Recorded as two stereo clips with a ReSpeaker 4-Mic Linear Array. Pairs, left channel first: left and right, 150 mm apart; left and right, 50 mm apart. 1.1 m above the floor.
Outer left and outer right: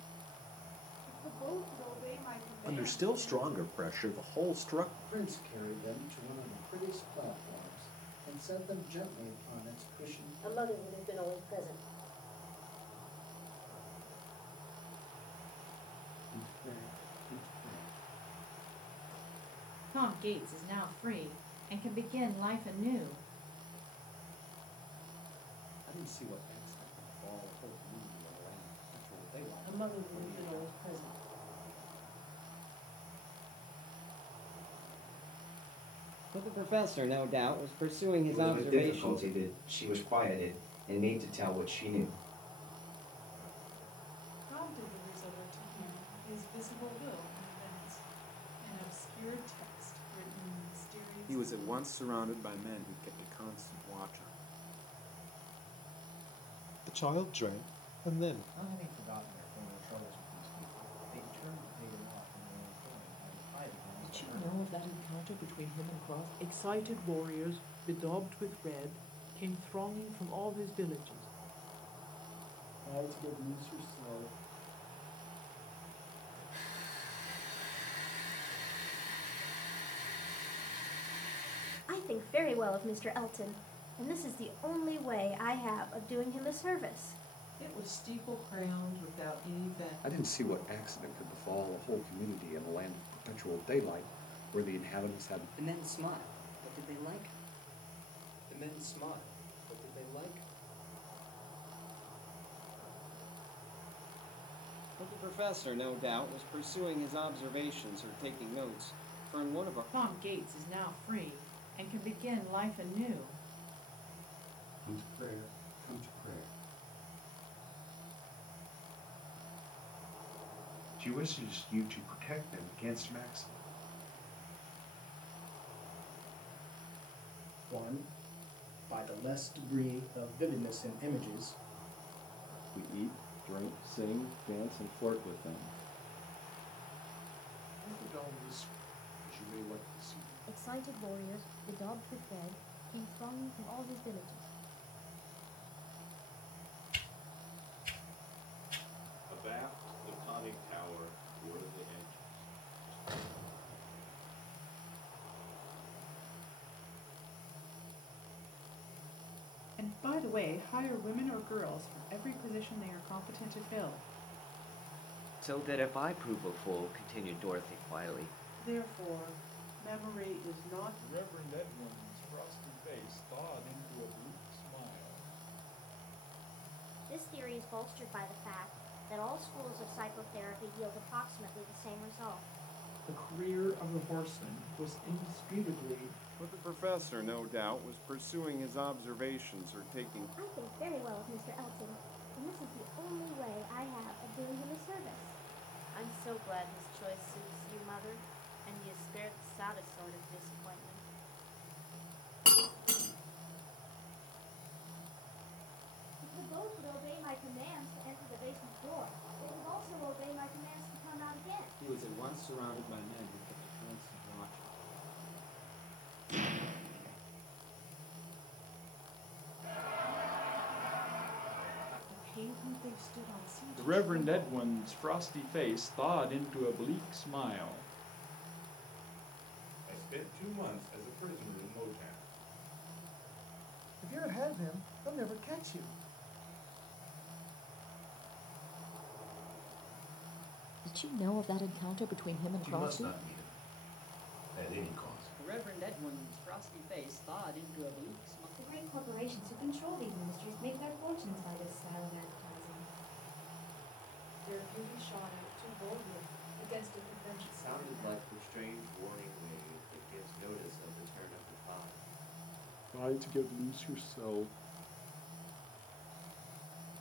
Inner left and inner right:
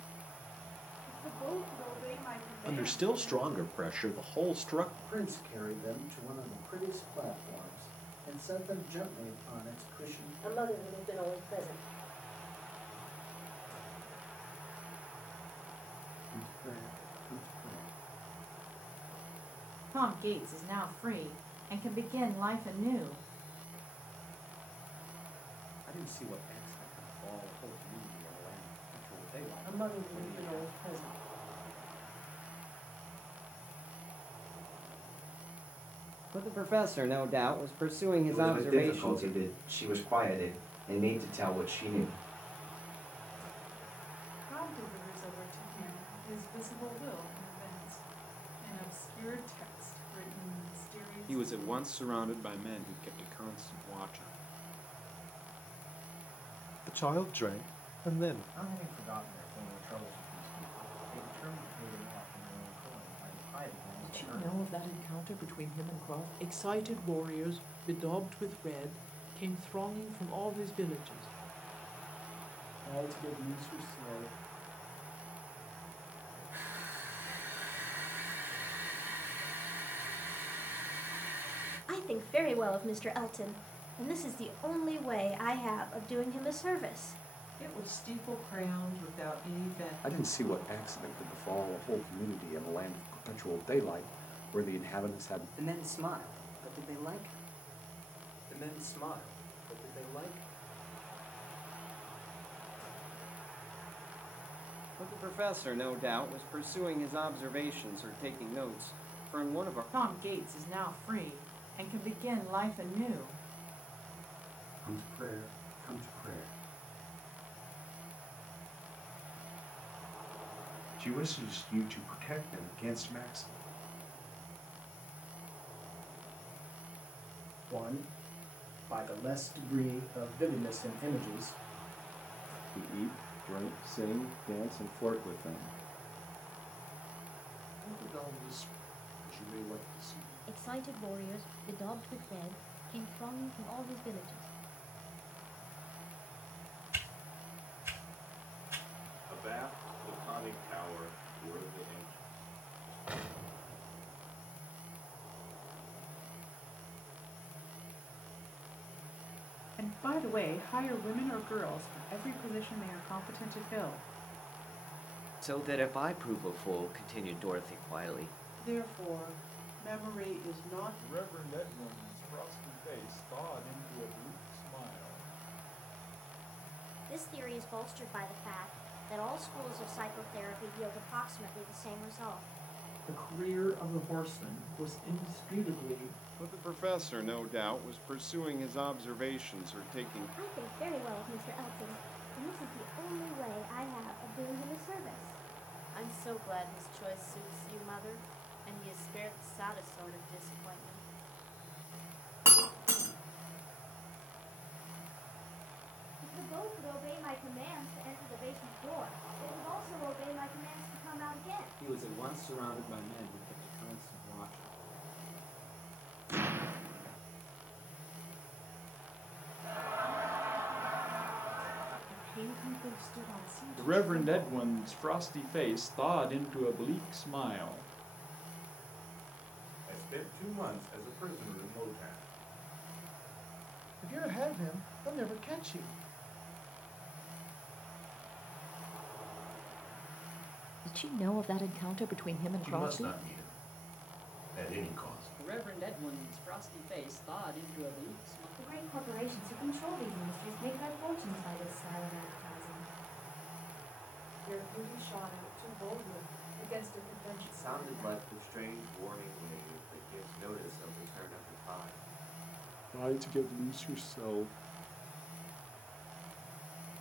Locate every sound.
1.1 s a woman speaking: 35° left (ahead or behind), 2.5 m
2.6 s a man speaking: 20° right (ahead or behind), 1.1 m
5.0 s a man speaking: 70° right (ahead or behind), 4 m
10.4 s a woman speaking: 10° left (ahead or behind), 3.5 m
16.3 s a man speaking: 65° left (ahead or behind), 1.3 m
19.9 s a woman speaking: 70° right (ahead or behind), 1.8 m
25.9 s a man speaking: 40° left (ahead or behind), 1.7 m
29.6 s a woman speaking: 70° right (ahead or behind), 1.9 m
36.3 s a man speaking: 50° right (ahead or behind), 0.5 m
38.3 s a man speaking: 55° right (ahead or behind), 3 m
44.5 s a woman speaking: 45° left (ahead or behind), 2.5 m
51.3 s a man speaking: 20° right (ahead or behind), 0.7 m
56.9 s a man speaking: 45° left (ahead or behind), 0.6 m
58.5 s a man speaking: 55° right (ahead or behind), 4.5 m
64.0 s a woman speaking: 40° left (ahead or behind), 1.2 m
66.4 s a woman speaking: 10° right (ahead or behind), 0.8 m
72.8 s a man speaking: 10° left (ahead or behind), 2.5 m
76.5 s crushing: 50° right (ahead or behind), 2.5 m
81.9 s a woman speaking: 10° left (ahead or behind), 1.4 m
87.6 s a woman speaking: 35° left (ahead or behind), 3.5 m
90.0 s a man speaking: 80° left, 0.9 m
95.6 s a man speaking: 75° right (ahead or behind), 1.6 m
98.5 s a man speaking: 65° left (ahead or behind), 1.9 m
105.0 s a man speaking: 40° right (ahead or behind), 0.9 m
109.9 s a woman speaking: 65° right (ahead or behind), 1.4 m
114.8 s a man speaking: 85° right, 4 m
121.0 s a man speaking: 5° right (ahead or behind), 2.5 m
127.7 s a man speaking: 70° right (ahead or behind), 2.5 m
132.8 s a man speaking: 45° left (ahead or behind), 0.7 m
137.8 s a man speaking: centre (ahead or behind), 2.5 m
140.5 s a woman speaking: 20° left (ahead or behind), 1.0 m
146.9 s a whoosh: 65° right (ahead or behind), 1.6 m
149.3 s a man speaking: 50° right (ahead or behind), 2.5 m
153.1 s an explosion: 30° right (ahead or behind), 1.2 m
159.8 s a woman speaking: 60° left (ahead or behind), 1.1 m
165.4 s a man speaking: 10° left (ahead or behind), 0.7 m
168.6 s a woman speaking: 15° left (ahead or behind), 2.5 m
171.0 s a man speaking: 75° left (ahead or behind), 1.8 m
177.1 s a woman speaking: 10° right (ahead or behind), 1.5 m
183.1 s a woman speaking: centre (ahead or behind), 2.5 m
186.4 s a man speaking: 15° right (ahead or behind), 0.6 m
190.4 s a woman speaking: 20° right (ahead or behind), 0.7 m
195.9 s a woman speaking: 5° left (ahead or behind), 1.2 m
202.4 s breaking glass: 65° right (ahead or behind), 2.5 m
206.2 s a woman speaking: 30° right (ahead or behind), 2 m
211.8 s a man speaking: 30° left (ahead or behind), 1.3 m
216.3 s an explosion: 55° right (ahead or behind), 0.6 m
219.6 s laughter: 65° right (ahead or behind), 1.5 m
222.1 s a woman speaking: 40° right (ahead or behind), 1.7 m
223.8 s a man speaking: 5° right (ahead or behind), 1.0 m
229.9 s a man speaking: 80° right, 4 m
234.0 s a man speaking: 20° right (ahead or behind), 0.9 m
240.8 s a woman speaking: 30° left (ahead or behind), 0.6 m
242.6 s a man speaking: 30° left (ahead or behind), 4 m
245.4 s a man speaking: 5° right (ahead or behind), 1.6 m
248.6 s a woman speaking: 40° right (ahead or behind), 4.5 m
254.5 s a woman speaking: 55° right (ahead or behind), 4.5 m
257.4 s a man speaking: 75° right (ahead or behind), 2 m
262.9 s a man speaking: 10° left (ahead or behind), 0.7 m